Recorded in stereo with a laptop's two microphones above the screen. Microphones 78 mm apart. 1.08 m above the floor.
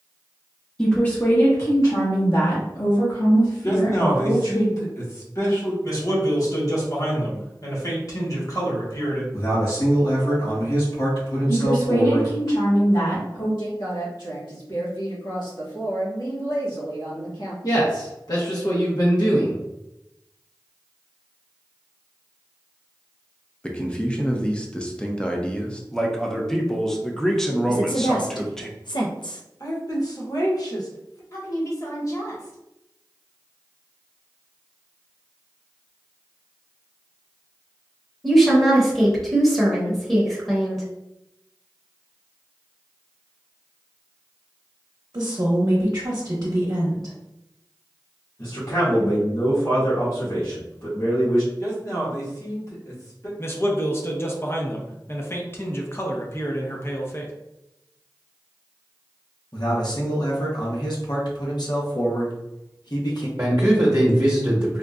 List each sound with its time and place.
0.8 s a woman speaking: 15° left (ahead or behind), 0.8 m; by 4.6 s 70° left (ahead or behind), 2 m
3.6 s a man speaking: 45° left (ahead or behind), 1.4 m
5.8 s a man speaking: 45° left (ahead or behind), 1.3 m
9.3 s a man speaking: 85° left, 1.5 m
11.5 s a woman speaking: 60° left (ahead or behind), 1.6 m
13.6 s a woman speaking: 65° left (ahead or behind), 1.4 m
17.6 s a man speaking: 50° left (ahead or behind), 0.7 m
23.6 s a man speaking: 15° left (ahead or behind), 0.6 m
25.9 s a man speaking: 5° left (ahead or behind), 0.6 m
27.7 s a woman speaking: 70° left (ahead or behind), 0.6 m
29.6 s a woman speaking: 50° left (ahead or behind), 1.0 m
31.3 s a woman speaking: 45° left (ahead or behind), 1.3 m
38.2 s a woman speaking: centre (ahead or behind), 0.7 m
45.1 s a woman speaking: 45° right (ahead or behind), 0.9 m
48.4 s a man speaking: 70° left (ahead or behind), 1.6 m
51.6 s a man speaking: 40° left (ahead or behind), 1.0 m
53.4 s a man speaking: 30° left (ahead or behind), 0.6 m
59.5 s a man speaking: 60° left (ahead or behind), 0.8 m
63.4 s a man speaking: 35° right (ahead or behind), 0.9 m